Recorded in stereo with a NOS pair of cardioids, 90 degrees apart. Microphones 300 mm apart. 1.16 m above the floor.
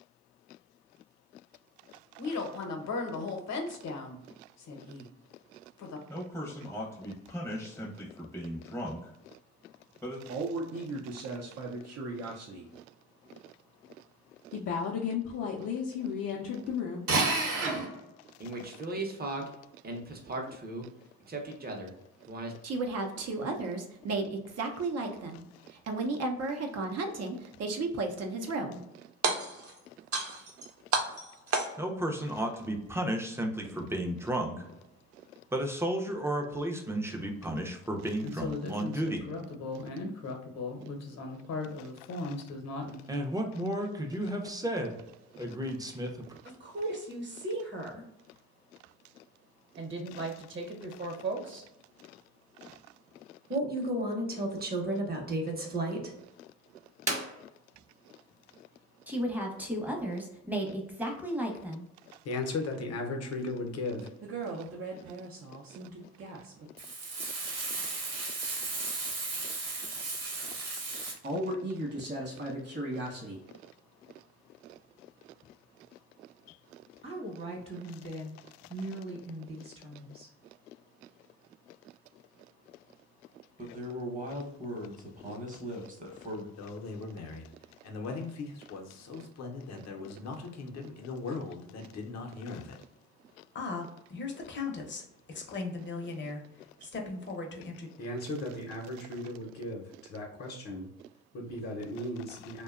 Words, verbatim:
We don't want to burn the whole fence down, said he. For the no person ought to be punished simply for being drunk, but all were eager to satisfy their curiosity. He bowed again politely as he re-entered the room, in which Phileas Fogg and Passepartout accept each other. One is she would have two others made exactly like them, and when the Emperor had gone hunting, they should be placed in his room. No person ought to be punished simply for being drunk, but a soldier or a policeman should be punished for being drunk so on duty. Corruptible and incorruptible, which is on the part of the forms, does not. And what more could you have said? Agreed Smith. Of course, you see her. And didn't like to take it before folks? Won't you go on and tell the children about David's flight? She would have two others made exactly like them. The answer that the average reader would give. The girl with the red parasol seemed to gasp. All were eager to satisfy their curiosity. I will write to Houdet nearly in these terms. But there were wild words upon his lips that for though they were married, and the wedding feast was so splendid that there was not a kingdom in the world that did not hear of it. Ah, here's the Countess, exclaimed the millionaire, stepping forward to introduce. The answer that the average reader would give to that question would be that it means the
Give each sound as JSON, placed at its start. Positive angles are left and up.
{"t": 2.2, "sound": "a woman speaking", "azimuth_deg": 65, "distance_m": 0.9}
{"t": 6.1, "sound": "a man speaking", "azimuth_deg": 5, "distance_m": 0.7}
{"t": 10.3, "sound": "a man speaking", "azimuth_deg": -55, "distance_m": 0.6}
{"t": 14.5, "sound": "a woman speaking", "azimuth_deg": 55, "distance_m": 0.5}
{"t": 17.1, "sound": "a drill", "azimuth_deg": -50, "distance_m": 0.9}
{"t": 18.4, "sound": "a man speaking", "azimuth_deg": -35, "distance_m": 0.7}
{"t": 22.6, "sound": "a woman speaking", "azimuth_deg": -60, "distance_m": 0.6}
{"t": 29.2, "sound": "hammering", "azimuth_deg": -50, "distance_m": 0.8}
{"t": 31.8, "sound": "a man speaking", "azimuth_deg": -10, "distance_m": 0.5}
{"t": 38.2, "sound": "a man speaking", "azimuth_deg": 65, "distance_m": 0.9}
{"t": 43.1, "sound": "a man speaking", "azimuth_deg": -15, "distance_m": 0.6}
{"t": 46.5, "sound": "a woman speaking", "azimuth_deg": -40, "distance_m": 1.0}
{"t": 49.8, "sound": "a woman speaking", "azimuth_deg": -45, "distance_m": 1.0}
{"t": 53.5, "sound": "a woman speaking", "azimuth_deg": -30, "distance_m": 0.9}
{"t": 57.1, "sound": "a clap", "azimuth_deg": -25, "distance_m": 0.9}
{"t": 59.1, "sound": "a woman speaking", "azimuth_deg": -5, "distance_m": 0.8}
{"t": 62.2, "sound": "a man speaking", "azimuth_deg": 60, "distance_m": 0.8}
{"t": 64.2, "sound": "a woman speaking", "azimuth_deg": -50, "distance_m": 0.6}
{"t": 66.8, "sound": "frying", "azimuth_deg": -55, "distance_m": 1.0}
{"t": 71.2, "sound": "a man speaking", "azimuth_deg": -40, "distance_m": 1.2}
{"t": 77.0, "sound": "a woman speaking", "azimuth_deg": -35, "distance_m": 1.0}
{"t": 83.6, "sound": "a man speaking", "azimuth_deg": -30, "distance_m": 0.9}
{"t": 86.6, "sound": "a man speaking", "azimuth_deg": 65, "distance_m": 0.7}
{"t": 93.5, "sound": "a woman speaking", "azimuth_deg": 40, "distance_m": 0.7}
{"t": 98.0, "sound": "a man speaking", "azimuth_deg": 50, "distance_m": 0.8}